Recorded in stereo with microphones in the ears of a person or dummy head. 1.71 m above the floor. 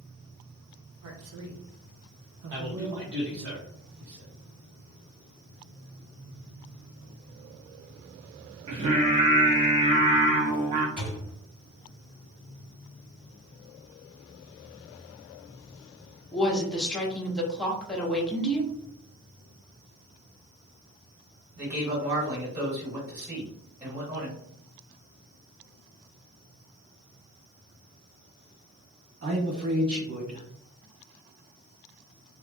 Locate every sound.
1.0 s a man speaking: 70° right (ahead or behind), 0.9 m; by 3.5 s 5° left (ahead or behind), 0.7 m
2.5 s a man speaking: 50° right (ahead or behind), 0.9 m
8.7 s singing: 30° right (ahead or behind), 0.7 m
11.0 s a thud: 5° left (ahead or behind), 1.5 m
16.3 s a woman speaking: 5° left (ahead or behind), 1.0 m
21.6 s a man speaking: 25° right (ahead or behind), 1.6 m
29.2 s a man speaking: 55° right (ahead or behind), 1.6 m